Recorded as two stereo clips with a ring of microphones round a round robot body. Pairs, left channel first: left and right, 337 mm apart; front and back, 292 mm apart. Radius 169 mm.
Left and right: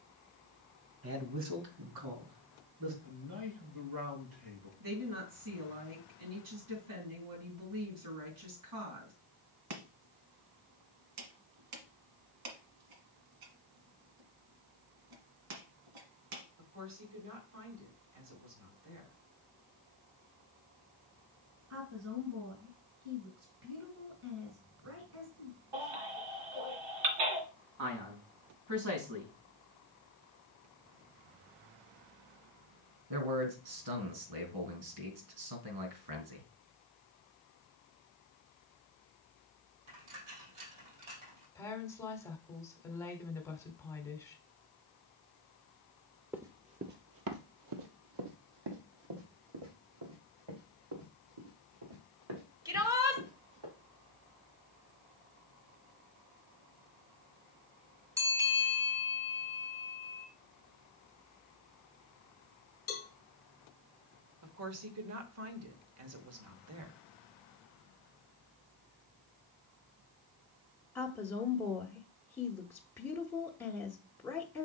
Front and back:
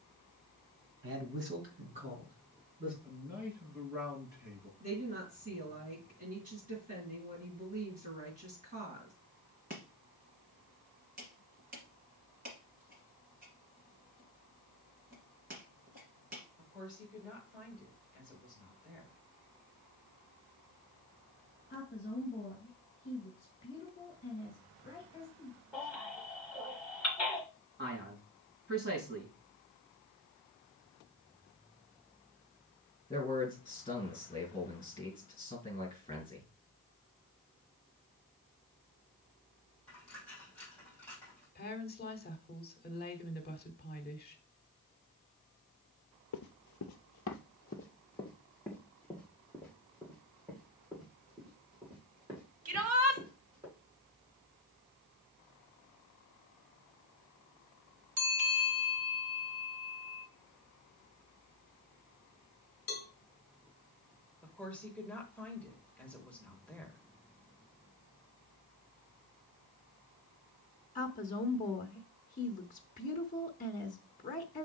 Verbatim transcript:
Dad whistled and called. The Knight of the Round Table. They do not see alike, and each is defending what he believes a righteous cause. Of course, he could not find it, as it was not there. Papa's own boy. He was beautiful and as bright as the moon. Ion. Precisely. Their words stung the slaveholding states to something like frenzy. Pare and slice apples and lay them in the buttered pie dish. Get off! Of course, he could not find it, as it was not there. Papa's own boy. He looks beautiful and as bright as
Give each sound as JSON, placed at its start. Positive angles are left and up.
{"t": 1.0, "sound": "a man speaking", "azimuth_deg": -135, "distance_m": 1.8}
{"t": 3.0, "sound": "a man speaking", "azimuth_deg": -100, "distance_m": 5.0}
{"t": 4.8, "sound": "a woman speaking", "azimuth_deg": -115, "distance_m": 4.0}
{"t": 9.7, "sound": "chopping", "azimuth_deg": -115, "distance_m": 1.5}
{"t": 16.6, "sound": "a woman speaking", "azimuth_deg": -95, "distance_m": 2.5}
{"t": 21.7, "sound": "a woman speaking", "azimuth_deg": -60, "distance_m": 1.8}
{"t": 25.7, "sound": "a baby crying", "azimuth_deg": -95, "distance_m": 2.5}
{"t": 27.8, "sound": "a man speaking", "azimuth_deg": -120, "distance_m": 3.0}
{"t": 33.1, "sound": "a man speaking", "azimuth_deg": -75, "distance_m": 3.0}
{"t": 39.9, "sound": "a dropped coin", "azimuth_deg": -85, "distance_m": 2.5}
{"t": 41.5, "sound": "a woman speaking", "azimuth_deg": 15, "distance_m": 1.4}
{"t": 46.3, "sound": "running footsteps", "azimuth_deg": -5, "distance_m": 0.7}
{"t": 52.6, "sound": "a shout", "azimuth_deg": -165, "distance_m": 1.9}
{"t": 58.2, "sound": "a bell", "azimuth_deg": -170, "distance_m": 3.0}
{"t": 62.9, "sound": "a cowbell", "azimuth_deg": 40, "distance_m": 1.4}
{"t": 64.4, "sound": "a woman speaking", "azimuth_deg": -85, "distance_m": 1.1}
{"t": 71.0, "sound": "a woman speaking", "azimuth_deg": 15, "distance_m": 1.0}